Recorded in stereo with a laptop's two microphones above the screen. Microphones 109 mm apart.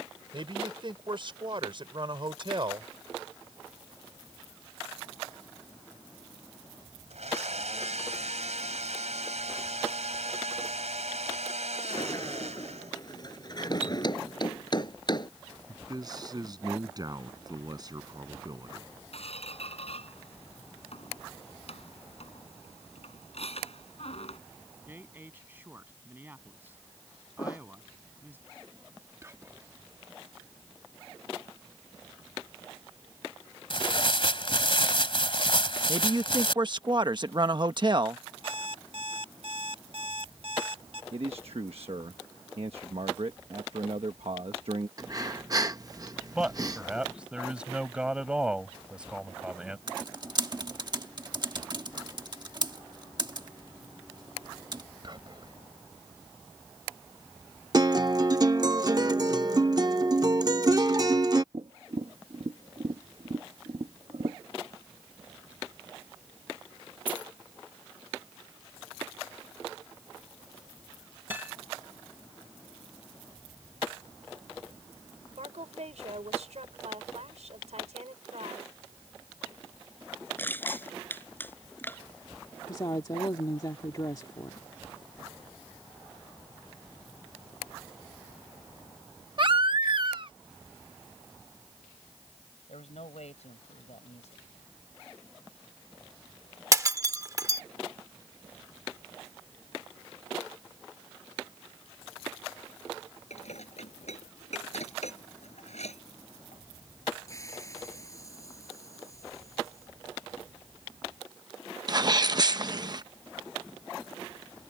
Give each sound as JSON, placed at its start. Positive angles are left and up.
{"t": 0.3, "sound": "a man speaking", "side_deg": -50}
{"t": 7.1, "sound": "a blender", "side_deg": -80}
{"t": 11.9, "sound": "a sliding door", "side_deg": 35}
{"t": 13.7, "sound": "a thud", "side_deg": 40}
{"t": 15.7, "sound": "a man speaking", "side_deg": -40}
{"t": 19.1, "sound": "a squeak", "side_deg": 65}
{"t": 24.9, "sound": "a woman speaking", "side_deg": -20}
{"t": 27.4, "sound": "a thud", "side_deg": 35}
{"t": 29.2, "sound": "whispering", "side_deg": -25}
{"t": 33.7, "sound": "tearing paper", "side_deg": 50}
{"t": 35.9, "sound": "a man speaking", "side_deg": -40}
{"t": 38.4, "sound": "an alarm clock", "side_deg": -55}
{"t": 41.1, "sound": "a man speaking", "side_deg": -60}
{"t": 45.0, "sound": "breathing", "side_deg": -35}
{"t": 46.4, "sound": "a man speaking", "side_deg": -10}
{"t": 49.9, "sound": "typing on a keyboard", "side_deg": -40}
{"t": 55.0, "sound": "whispering", "side_deg": -45}
{"t": 57.7, "sound": "a guitar", "side_deg": -35}
{"t": 61.5, "sound": "tapping", "side_deg": -60}
{"t": 67.1, "sound": "a dropped coin", "side_deg": -15}
{"t": 71.3, "sound": "a guitar", "side_deg": -15}
{"t": 75.3, "sound": "a woman speaking", "side_deg": -80}
{"t": 80.4, "sound": "crushing", "side_deg": 20}
{"t": 82.7, "sound": "a woman speaking", "side_deg": 35}
{"t": 89.4, "sound": "a baby crying", "side_deg": -45}
{"t": 92.7, "sound": "a man speaking", "side_deg": 80}
{"t": 96.7, "sound": "breaking glass", "side_deg": -30}
{"t": 103.3, "sound": "dishes clattering", "side_deg": 80}
{"t": 107.3, "sound": "a hiss", "side_deg": 30}
{"t": 111.9, "sound": "a sneeze", "side_deg": -40}